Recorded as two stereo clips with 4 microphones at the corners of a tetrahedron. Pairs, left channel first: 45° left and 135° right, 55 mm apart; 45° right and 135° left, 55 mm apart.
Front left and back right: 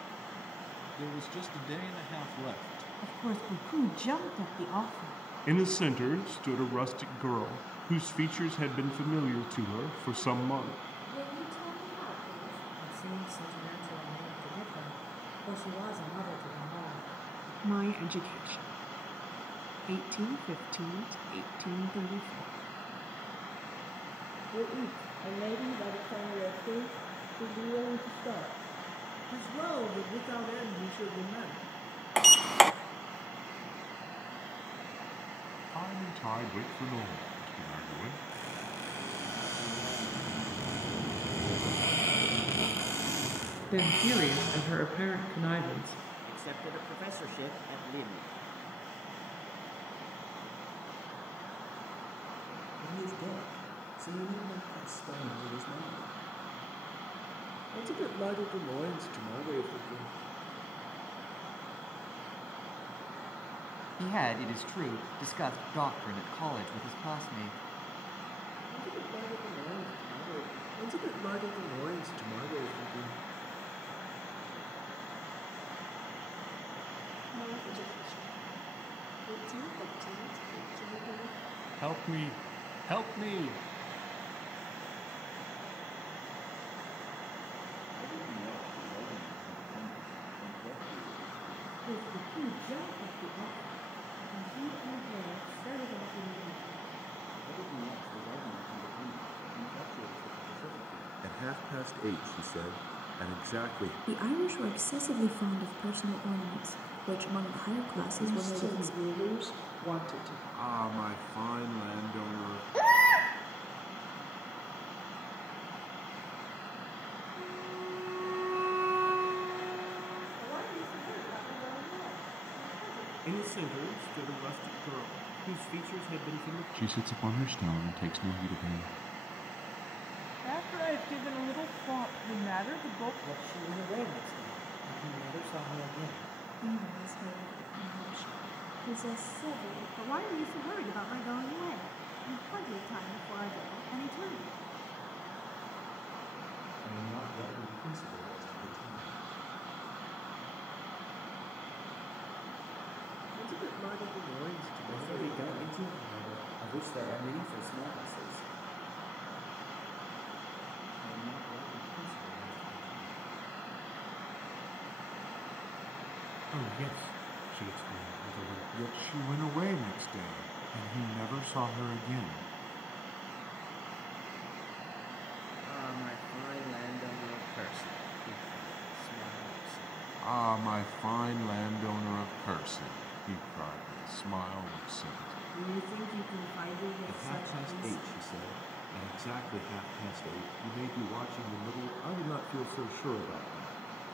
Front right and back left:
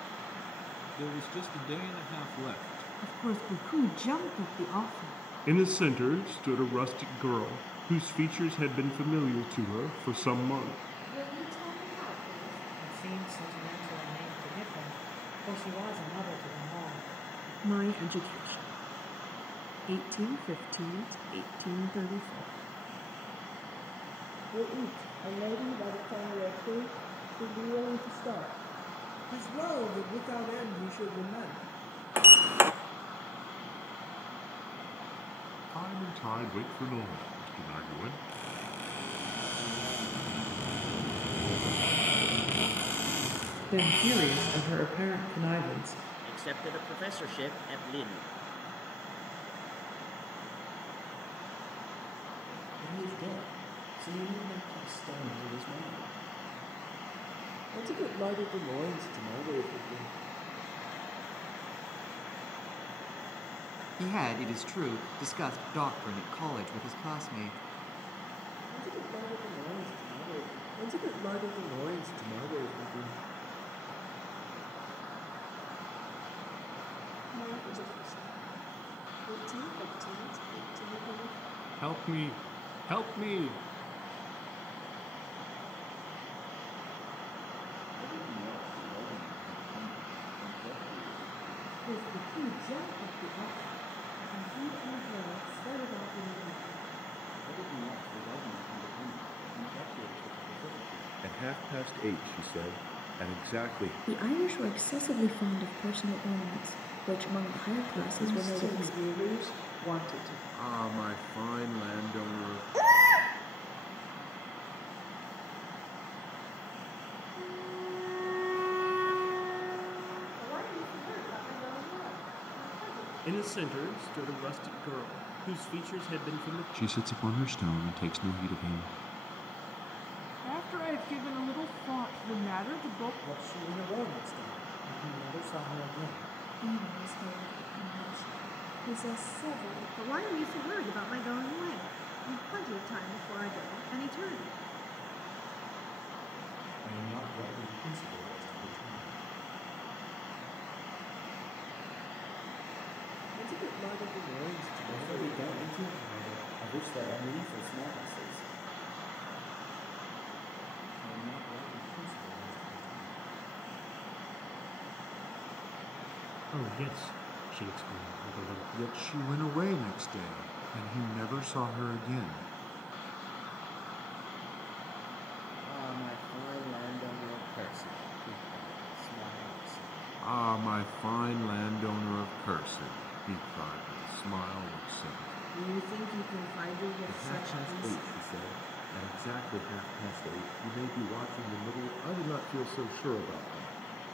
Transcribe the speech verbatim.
There was just a day and a half left. Of course, Cuckoo jumped at the offer. In the center stood a rustic girl, whose features had been familiar to her for some months. Will you tell me how, please? It seems sentimental and made to differ, for she was a mother to them all. My education. eighteen fifteen to eighteen thirty-four. We'll eat, and maybe by the time we are through, we'll be willing to start. As well, but without end we should remember. Time and tide wait for no one, Mister Magdalene. Then, furious at her apparent connivance, accepted a professorship at Lynn. And he is dead, so you need not cast stones in his memory. That's a bit lighter than Lawrence to my way of thinking. He had, it is true, discussed doctrine at college with his classmate. That's a bit lighter than Lawrence to my way of thinking. That's a bit lighter than Lawrence to my way of thinking. My education. eighteen fifteen to eighteen thirty-four. Help me! Help me! There's the huge jump at the offer, and he and her started off in the evening. At half past eight, she said, and exactly. The Irish were excessively fond of personal ornaments, which among the higher classes were made of rulers wanted. Ah, my fine landowner. In the center stood a rustic girl, whose features had been familiar. She sits upon her stone and takes no heed of him. After I had given a little thought to the matter, the book was she went away next day, and he never saw her again. Even was held in much, possessed several. But why are you so worried about my going away? You've plenty of time before I go, any time. I am not rightly principled. It's a bit lighter than Lawrence to my way of thinking. I wish that I knew for snappasses. I am not rightly principled. Oh, yes, she exclaimed with a little. Yet she went away next day, and he never saw her again. Ah, my fine landowner of Cursed, he cried, smiling. Ah, my fine landowner of Cursed, he cried with a smile of sympathy. Do you think you can find her with such eyes? At half past eight, she said. At exactly half past eight, you may be watching the middle. I do not feel so sure about that.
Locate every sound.
1.0 s a man speaking: 10° right, 1.2 m
3.0 s a woman speaking: straight ahead, 1.2 m
5.5 s a man speaking: 100° left, 1.1 m
11.1 s a woman speaking: 55° left, 7.5 m
12.8 s a man speaking: 35° left, 4 m
17.6 s a woman speaking: 175° left, 1.5 m
24.5 s a woman speaking: 105° left, 3.5 m
29.3 s a woman speaking: 10° right, 2.5 m
32.2 s a sliding door: 130° left, 0.6 m
35.7 s a man speaking: straight ahead, 1.6 m
38.3 s a squeak: 15° left, 6.5 m
43.7 s a woman speaking: 105° left, 3 m
46.2 s a man speaking: 140° right, 1.6 m
52.8 s a man speaking: 70° left, 5.5 m
57.7 s a man speaking: 130° left, 3 m
64.0 s a woman speaking: 70° left, 1.6 m
68.7 s a man speaking: 110° left, 4 m
70.8 s a man speaking: 140° left, 3 m
77.3 s a woman speaking: 70° right, 8.5 m
81.8 s a man speaking: straight behind, 1.1 m
88.0 s a man speaking: 110° left, 9.5 m
91.7 s a woman speaking: 10° right, 4 m
97.5 s a man speaking: 25° left, 4 m
101.2 s a man speaking: 165° right, 1.9 m
104.1 s a woman speaking: 105° right, 2.5 m
108.0 s a woman speaking: 50° right, 4.5 m
110.5 s a man speaking: 150° right, 2.0 m
112.7 s a baby crying: 110° left, 3 m
117.4 s a flute: 175° right, 1.3 m
120.4 s a woman speaking: 20° left, 8 m
123.2 s a man speaking: 130° right, 2 m
126.7 s a man speaking: 115° right, 1.1 m
130.4 s a woman speaking: 15° left, 1.0 m
133.2 s a man speaking: 75° right, 5.5 m
136.6 s a woman speaking: 80° right, 4.5 m
140.0 s a woman speaking: 35° left, 1.7 m
146.8 s a man speaking: 45° left, 10 m
153.3 s a man speaking: 25° right, 2 m
154.9 s a man speaking: 95° right, 4.5 m
161.0 s a man speaking: 5° right, 6.5 m
166.5 s a man speaking: 160° right, 1.9 m
168.7 s a man speaking: 165° right, 1.3 m
175.6 s a man speaking: 35° right, 3 m
180.2 s a man speaking: 15° right, 1.1 m
185.5 s a woman speaking: 40° left, 2.5 m
187.1 s a man speaking: 40° right, 2.0 m
192.0 s a man speaking: 15° left, 1.6 m